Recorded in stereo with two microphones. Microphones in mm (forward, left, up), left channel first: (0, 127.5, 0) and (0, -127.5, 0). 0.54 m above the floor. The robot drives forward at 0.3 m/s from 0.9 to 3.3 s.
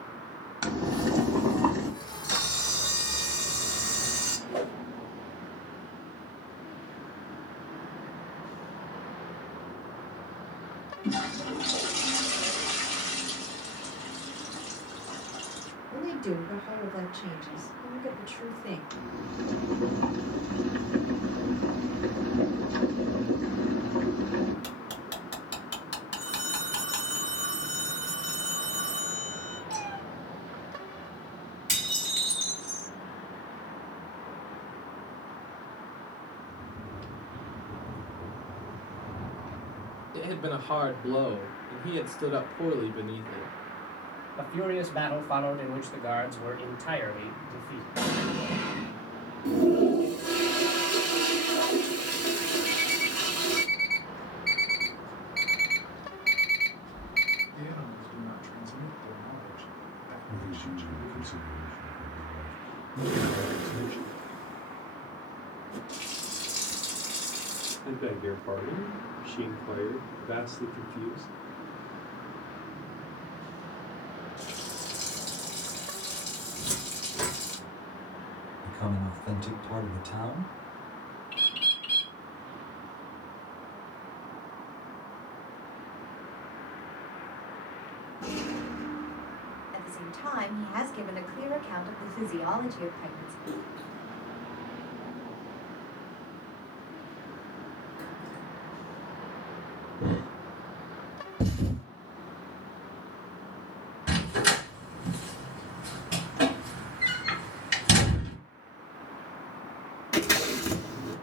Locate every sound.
0.6 s boiling: 15° right (ahead or behind), 0.7 m; by 1.9 s 10° right (ahead or behind), 0.9 m
2.0 s a camera shutter: 70° right (ahead or behind), 0.9 m; by 4.4 s 50° right (ahead or behind), 1.0 m
4.5 s a whoosh: 20° right (ahead or behind), 1.3 m
11.0 s a toilet flushing: 25° left (ahead or behind), 1.5 m
15.9 s a woman speaking: 15° right (ahead or behind), 2 m
18.9 s boiling: 65° right (ahead or behind), 0.9 m
24.6 s cutlery clinking: 45° left (ahead or behind), 1.2 m
26.2 s a phone ringing: 30° left (ahead or behind), 1.6 m
29.7 s a cat meowing: 45° right (ahead or behind), 0.7 m
31.7 s dishes clattering: 30° right (ahead or behind), 1.6 m
36.5 s snoring: 5° right (ahead or behind), 2 m
40.1 s a man speaking: 15° right (ahead or behind), 0.6 m
44.4 s a man speaking: 10° left (ahead or behind), 1.8 m
48.0 s an explosion: 10° right (ahead or behind), 1.1 m
49.5 s a toilet flushing: 70° right (ahead or behind), 0.5 m
52.7 s an alarm clock: centre (ahead or behind), 1.3 m
57.5 s a man speaking: 40° right (ahead or behind), 1.6 m
60.3 s a man speaking: 5° left (ahead or behind), 0.9 m
63.0 s a whoosh: 55° right (ahead or behind), 0.6 m
65.9 s a running tap: 45° right (ahead or behind), 0.9 m
67.8 s a man speaking: 20° left (ahead or behind), 0.8 m
74.4 s a running tap: 45° left (ahead or behind), 1.0 m
76.6 s a cupboard door: 5° left (ahead or behind), 0.9 m
78.6 s a man speaking: 20° right (ahead or behind), 1.9 m
81.3 s a bird: 85° left, 0.5 m
88.2 s a rattle: 10° left (ahead or behind), 0.6 m
89.7 s a woman speaking: centre (ahead or behind), 2.0 m
93.5 s a splash: 15° right (ahead or behind), 1.7 m
100.0 s a thud: 55° right (ahead or behind), 0.6 m
101.4 s a thud: 20° right (ahead or behind), 0.6 m
104.1 s a dog barking: 60° right (ahead or behind), 1.0 m
110.1 s scissors: 15° left (ahead or behind), 0.7 m